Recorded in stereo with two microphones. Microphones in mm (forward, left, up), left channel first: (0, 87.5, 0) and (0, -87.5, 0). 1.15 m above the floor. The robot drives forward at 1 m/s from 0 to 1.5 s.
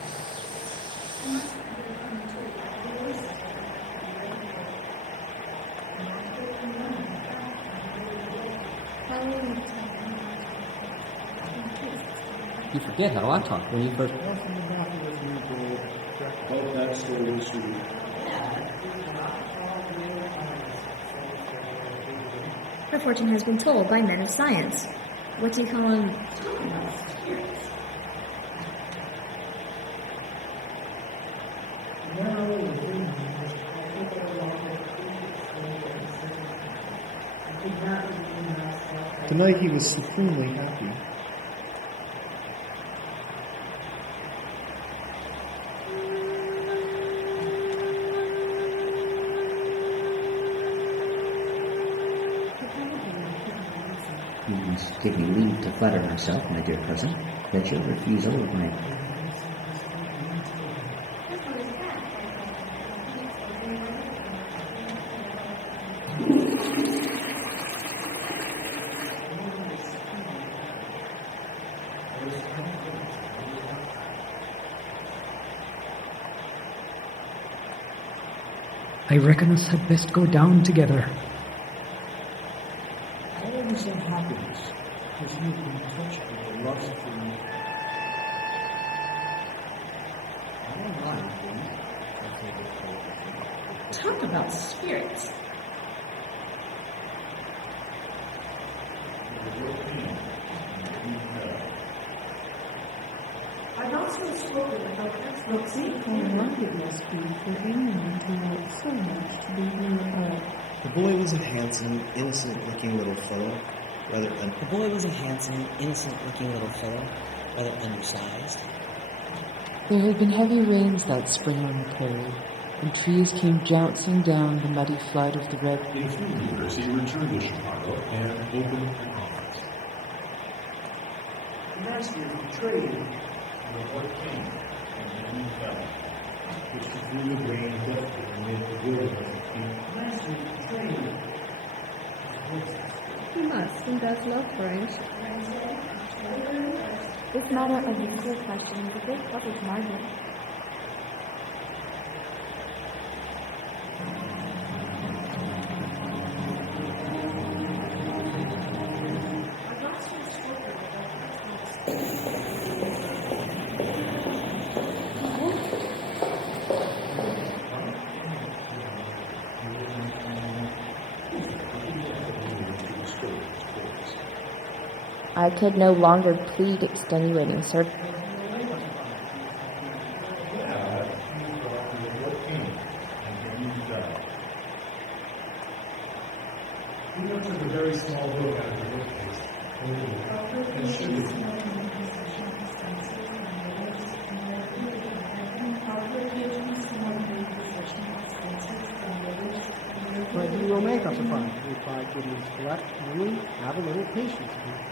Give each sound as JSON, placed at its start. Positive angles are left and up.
{"t": 1.2, "sound": "a woman speaking", "side_deg": 80, "distance_m": 4.5}
{"t": 2.7, "sound": "a woman speaking", "side_deg": 55, "distance_m": 6.0}
{"t": 9.1, "sound": "a woman speaking", "side_deg": -45, "distance_m": 1.9}
{"t": 12.7, "sound": "a man speaking", "side_deg": -25, "distance_m": 0.7}
{"t": 14.2, "sound": "a man speaking", "side_deg": 50, "distance_m": 1.0}
{"t": 16.4, "sound": "a man speaking", "side_deg": -70, "distance_m": 1.9}
{"t": 17.9, "sound": "a man speaking", "side_deg": 40, "distance_m": 4.0}
{"t": 22.9, "sound": "a woman speaking", "side_deg": 70, "distance_m": 0.8}
{"t": 26.3, "sound": "a woman speaking", "side_deg": 50, "distance_m": 6.0}
{"t": 32.0, "sound": "a man speaking", "side_deg": 20, "distance_m": 3.0}
{"t": 33.7, "sound": "a woman speaking", "side_deg": 80, "distance_m": 4.5}
{"t": 39.3, "sound": "a man speaking", "side_deg": -45, "distance_m": 0.7}
{"t": 45.9, "sound": "a flute", "side_deg": 65, "distance_m": 0.5}
{"t": 52.6, "sound": "a woman speaking", "side_deg": -80, "distance_m": 1.2}
{"t": 54.5, "sound": "a man speaking", "side_deg": -60, "distance_m": 1.0}
{"t": 58.8, "sound": "a woman speaking", "side_deg": 55, "distance_m": 4.5}
{"t": 61.3, "sound": "a woman speaking", "side_deg": 15, "distance_m": 7.0}
{"t": 66.1, "sound": "a toilet flushing", "side_deg": 10, "distance_m": 4.0}
{"t": 69.3, "sound": "a man speaking", "side_deg": 35, "distance_m": 1.6}
{"t": 72.1, "sound": "a man speaking", "side_deg": 65, "distance_m": 5.5}
{"t": 79.1, "sound": "a woman speaking", "side_deg": 5, "distance_m": 0.5}
{"t": 83.2, "sound": "a man speaking", "side_deg": 30, "distance_m": 1.7}
{"t": 87.4, "sound": "a trumpet", "side_deg": 50, "distance_m": 7.5}
{"t": 90.7, "sound": "a man speaking", "side_deg": 55, "distance_m": 1.6}
{"t": 93.9, "sound": "a woman speaking", "side_deg": 65, "distance_m": 1.7}
{"t": 99.3, "sound": "a man speaking", "side_deg": 65, "distance_m": 7.0}
{"t": 103.8, "sound": "a woman speaking", "side_deg": 40, "distance_m": 8.5}
{"t": 105.5, "sound": "a woman speaking", "side_deg": 45, "distance_m": 1.1}
{"t": 110.8, "sound": "a man speaking", "side_deg": 40, "distance_m": 0.7}
{"t": 114.6, "sound": "a man speaking", "side_deg": 35, "distance_m": 0.8}
{"t": 119.9, "sound": "a woman speaking", "side_deg": -25, "distance_m": 0.7}
{"t": 125.9, "sound": "a man speaking", "side_deg": 35, "distance_m": 2.5}
{"t": 131.8, "sound": "a man speaking", "side_deg": -20, "distance_m": 3.0}
{"t": 133.6, "sound": "a man speaking", "side_deg": 5, "distance_m": 5.5}
{"t": 136.7, "sound": "a man speaking", "side_deg": -55, "distance_m": 2.5}
{"t": 139.8, "sound": "a man speaking", "side_deg": 40, "distance_m": 6.0}
{"t": 143.3, "sound": "a woman speaking", "side_deg": -55, "distance_m": 0.6}
{"t": 145.1, "sound": "a woman speaking", "side_deg": 75, "distance_m": 5.5}
{"t": 147.3, "sound": "a woman speaking", "side_deg": -5, "distance_m": 1.5}
{"t": 154.0, "sound": "a guitar", "side_deg": 10, "distance_m": 5.0}
{"t": 159.7, "sound": "a woman speaking", "side_deg": -75, "distance_m": 2.5}
{"t": 161.9, "sound": "footsteps", "side_deg": 30, "distance_m": 1.3}
{"t": 167.7, "sound": "a man speaking", "side_deg": 30, "distance_m": 5.5}
{"t": 171.7, "sound": "a man speaking", "side_deg": -30, "distance_m": 3.0}
{"t": 175.4, "sound": "a woman speaking", "side_deg": -25, "distance_m": 0.5}
{"t": 178.0, "sound": "a man speaking", "side_deg": 30, "distance_m": 5.5}
{"t": 180.2, "sound": "a man speaking", "side_deg": 50, "distance_m": 6.0}
{"t": 181.9, "sound": "a man speaking", "side_deg": 75, "distance_m": 8.5}
{"t": 187.1, "sound": "a man speaking", "side_deg": 45, "distance_m": 5.5}
{"t": 190.2, "sound": "a woman speaking", "side_deg": 85, "distance_m": 5.0}
{"t": 195.8, "sound": "a woman speaking", "side_deg": 30, "distance_m": 7.5}
{"t": 200.3, "sound": "a man speaking", "side_deg": 0, "distance_m": 0.8}